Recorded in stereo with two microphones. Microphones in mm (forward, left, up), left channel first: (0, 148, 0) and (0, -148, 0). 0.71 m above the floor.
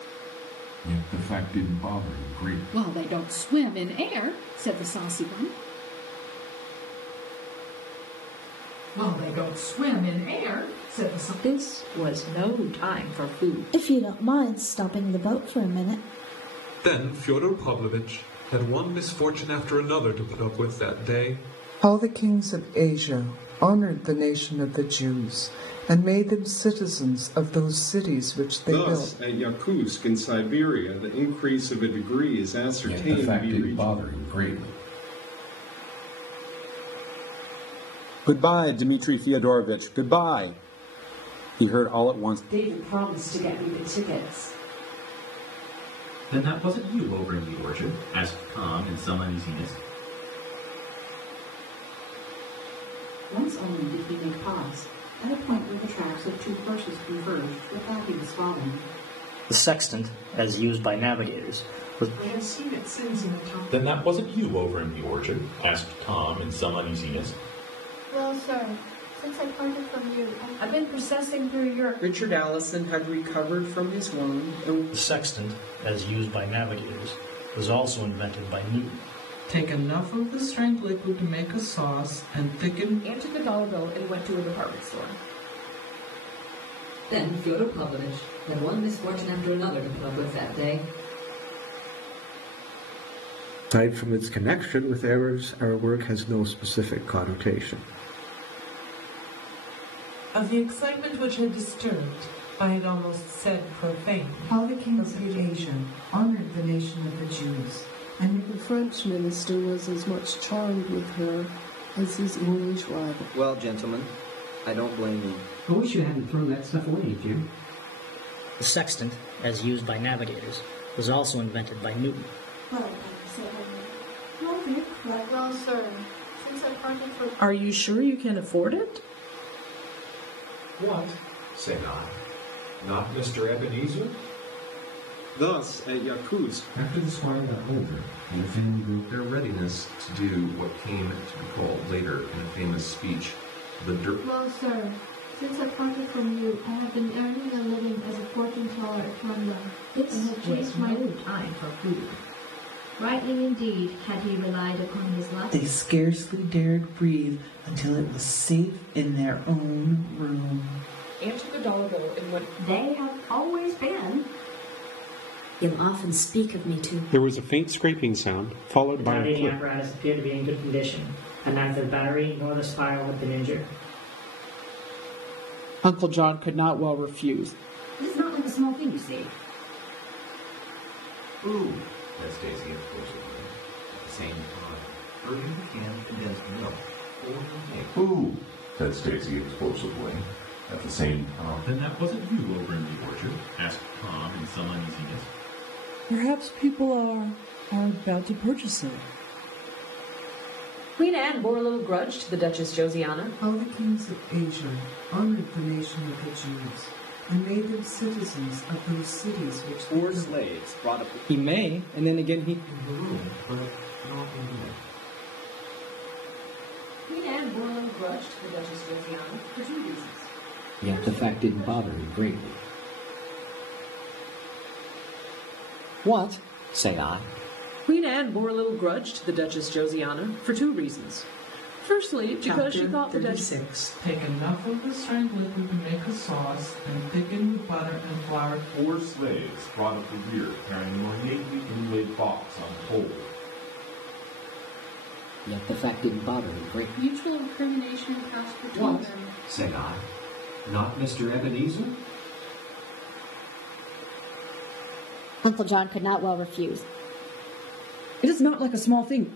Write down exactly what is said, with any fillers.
Yet the fact didn't bother him greatly. Well, they don't swim in air, said the saucy one. Well, they don't swim in air, said the saucy one. This was no time for food. If you don't mind stopping the boat for a minute. Then Fyodor Pavlovich had one misfortune after another to put up with that day. All the kings of Asia honored the nation of the Jews and made them citizens of those cities which they Thus, built. Thus, at Yakutsk in Siberia, the increase of a degree is ascertained Yet the fact to be didn't bother him greatly. Goodbye, Dmitri Fyodorovich, goodbye. He heard all at once. David promised to get me the tickets. Then that wasn't you over in the orchard? Asked Tom in some uneasiness. Once only did he make pause, at a point where the tracks of two horses converged without he was following. The sextant, as used by navigators, was... I have seen it since in the top. Then that wasn't you over in the orchard? Asked Tom in some uneasiness. Well, sir, since I parted from you, I... I've been processing through Europe. Richard Allison had recovered from his wound. And... The sextant, as used by navigators, was also invented by Newton. Take enough of the strength liquid to make a sauce and thicken... Entered the dollar bill and went to a department store. Then Fyodor Pavlovich had one misfortune after another to put up with that day. Aside from its connection with errors, our work has no specific connotation. Of the excitement which had disturbed, I had almost said profane. All the kings of Asia honored the nation of the Jews, and the French minister was as much charmed with her as his English rival. Well, gentlemen, I don't blame you. I wish you hadn't thrown that stuff away, Jim. The sextant, as used by navigators, was also invented by Newton. Well, well, sir, since I parted for... Are you sure you can afford it? What? Said I. Not Mister Ebenezer? Thus, at Yakutsk, after the squire got older, and the family grew their readiness to do what came to be called later in a famous speech, the dirt. Well, sir, since I parted from you, I have been earning a living as a fortune teller at London. This and have changed my no time for food. Rightly indeed had he relied upon his luck. They scarcely dared breathe until it was safe in their own room. Answered the dollar bill in what they have always been. You'll often speak of me too. There was a faint scraping sound, followed the by a click. The apparatus appeared to be in good condition, and neither the battery nor the spiral had been injured. Uncle John could not well refuse. This is not like a small thing, you see. Ooh, said Stacy exclusively. At the same time, hurrying the can of condensed milk. Ooh, said Stacy explosively. At the same time. Then that wasn't you over in the orchard? Asked Tom in some uneasiness. Perhaps people are, are about to purchase it. Queen Anne bore a little grudge to the Duchess Josiana. All the kings of Asia honored the nation of the Jews and made them citizens of those cities which four slaves brought up. He may, and then again he. In the room, but not in the Queen Anne bore a little grudge to the Duchess Josiana for two reasons. Yet the fact didn't bother him greatly. What? Say I. Queen Anne bore a little grudge to the Duchess Josiana for two reasons. Firstly, because Chapter she thought the Duchess... Take enough of the strained liquid to make a sauce, and thicken with butter and flour. Four slaves brought up the rear, carrying an ornately inlaid box on pole. Yet the fact didn't bother him greatly. Mutual incrimination passed between what? them. Say I. Not Mister Ebenezer? Uncle John could not well refuse. It is not like a small thing.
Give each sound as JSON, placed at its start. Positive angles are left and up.
{"t": 0.8, "sound": "a man speaking", "side_deg": 5, "distance_m": 4.5}
{"t": 2.7, "sound": "a woman speaking", "side_deg": -25, "distance_m": 1.4}
{"t": 8.9, "sound": "a woman speaking", "side_deg": -70, "distance_m": 5.5}
{"t": 11.4, "sound": "a woman speaking", "side_deg": -55, "distance_m": 1.8}
{"t": 13.7, "sound": "a woman speaking", "side_deg": 20, "distance_m": 1.0}
{"t": 16.8, "sound": "a man speaking", "side_deg": 60, "distance_m": 1.5}
{"t": 21.8, "sound": "a woman speaking", "side_deg": -15, "distance_m": 0.8}
{"t": 28.7, "sound": "a man speaking", "side_deg": 40, "distance_m": 1.3}
{"t": 32.8, "sound": "a man speaking", "side_deg": 20, "distance_m": 4.0}
{"t": 38.3, "sound": "a man speaking", "side_deg": 15, "distance_m": 0.5}
{"t": 42.5, "sound": "a woman speaking", "side_deg": -70, "distance_m": 2.5}
{"t": 46.3, "sound": "a man speaking", "side_deg": -80, "distance_m": 7.0}
{"t": 53.3, "sound": "a woman speaking", "side_deg": -85, "distance_m": 7.0}
{"t": 59.5, "sound": "a man speaking", "side_deg": -10, "distance_m": 1.0}
{"t": 62.2, "sound": "a woman speaking", "side_deg": -85, "distance_m": 8.0}
{"t": 63.7, "sound": "a man speaking", "side_deg": -20, "distance_m": 3.0}
{"t": 68.1, "sound": "a woman speaking", "side_deg": -65, "distance_m": 2.5}
{"t": 70.6, "sound": "a woman speaking", "side_deg": -65, "distance_m": 3.0}
{"t": 72.0, "sound": "a woman speaking", "side_deg": -40, "distance_m": 2.5}
{"t": 74.9, "sound": "a man speaking", "side_deg": -50, "distance_m": 1.7}
{"t": 79.5, "sound": "a woman speaking", "side_deg": -65, "distance_m": 3.0}
{"t": 83.0, "sound": "a woman speaking", "side_deg": -60, "distance_m": 1.3}
{"t": 87.1, "sound": "a man speaking", "side_deg": -85, "distance_m": 6.5}
{"t": 93.7, "sound": "a man speaking", "side_deg": -40, "distance_m": 0.8}
{"t": 100.3, "sound": "a woman speaking", "side_deg": -65, "distance_m": 3.0}
{"t": 104.5, "sound": "a woman speaking", "side_deg": -65, "distance_m": 5.5}
{"t": 108.5, "sound": "a woman speaking", "side_deg": 10, "distance_m": 1.0}
{"t": 113.3, "sound": "a man speaking", "side_deg": -60, "distance_m": 1.1}
{"t": 115.7, "sound": "a man speaking", "side_deg": -60, "distance_m": 6.0}
{"t": 118.6, "sound": "a man speaking", "side_deg": 35, "distance_m": 0.6}
{"t": 122.7, "sound": "a woman speaking", "side_deg": -65, "distance_m": 5.0}
{"t": 125.3, "sound": "a woman speaking", "side_deg": 60, "distance_m": 2.0}
{"t": 127.4, "sound": "a woman speaking", "side_deg": -50, "distance_m": 1.0}
{"t": 130.8, "sound": "a man speaking", "side_deg": -85, "distance_m": 7.5}
{"t": 135.4, "sound": "a man speaking", "side_deg": 50, "distance_m": 1.1}
{"t": 136.8, "sound": "a man speaking", "side_deg": -65, "distance_m": 4.5}
{"t": 139.1, "sound": "a man speaking", "side_deg": 60, "distance_m": 2.0}
{"t": 144.2, "sound": "a woman speaking", "side_deg": -75, "distance_m": 6.5}
{"t": 149.9, "sound": "a woman speaking", "side_deg": -80, "distance_m": 7.5}
{"t": 155.5, "sound": "a woman speaking", "side_deg": -40, "distance_m": 1.4}
{"t": 161.2, "sound": "a woman speaking", "side_deg": -35, "distance_m": 3.0}
{"t": 162.6, "sound": "a woman speaking", "side_deg": -70, "distance_m": 6.0}
{"t": 165.6, "sound": "a woman speaking", "side_deg": 35, "distance_m": 1.9}
{"t": 167.1, "sound": "a man speaking", "side_deg": 25, "distance_m": 0.5}
{"t": 169.0, "sound": "a man speaking", "side_deg": -55, "distance_m": 2.0}
{"t": 175.8, "sound": "a woman speaking", "side_deg": -20, "distance_m": 0.5}
{"t": 178.0, "sound": "a woman speaking", "side_deg": -80, "distance_m": 6.5}
{"t": 181.4, "sound": "a man speaking", "side_deg": -80, "distance_m": 6.5}
{"t": 187.9, "sound": "a man speaking", "side_deg": -10, "distance_m": 3.0}
{"t": 191.7, "sound": "a man speaking", "side_deg": -70, "distance_m": 6.5}
{"t": 196.1, "sound": "a woman speaking", "side_deg": -30, "distance_m": 0.7}
{"t": 201.0, "sound": "a woman speaking", "side_deg": -5, "distance_m": 2.5}
{"t": 203.4, "sound": "a woman speaking", "side_deg": -60, "distance_m": 3.0}
{"t": 209.9, "sound": "a man speaking", "side_deg": 30, "distance_m": 1.3}
{"t": 211.3, "sound": "a man speaking", "side_deg": -25, "distance_m": 0.7}
{"t": 212.7, "sound": "a man speaking", "side_deg": -85, "distance_m": 4.5}
{"t": 217.1, "sound": "a woman speaking", "side_deg": -75, "distance_m": 5.0}
{"t": 220.8, "sound": "a man speaking", "side_deg": -20, "distance_m": 1.1}
{"t": 226.1, "sound": "a man speaking", "side_deg": -20, "distance_m": 0.7}
{"t": 227.9, "sound": "a woman speaking", "side_deg": -45, "distance_m": 1.2}
{"t": 232.4, "sound": "a woman speaking", "side_deg": 45, "distance_m": 1.7}
{"t": 234.0, "sound": "a woman speaking", "side_deg": -80, "distance_m": 4.0}
{"t": 238.7, "sound": "a man speaking", "side_deg": -80, "distance_m": 5.0}
{"t": 245.5, "sound": "a man speaking", "side_deg": 15, "distance_m": 1.2}
{"t": 247.0, "sound": "a woman speaking", "side_deg": 35, "distance_m": 1.8}
{"t": 248.7, "sound": "a man speaking", "side_deg": -70, "distance_m": 5.5}
{"t": 255.4, "sound": "a woman speaking", "side_deg": 20, "distance_m": 0.6}
{"t": 258.2, "sound": "a woman speaking", "side_deg": 25, "distance_m": 0.6}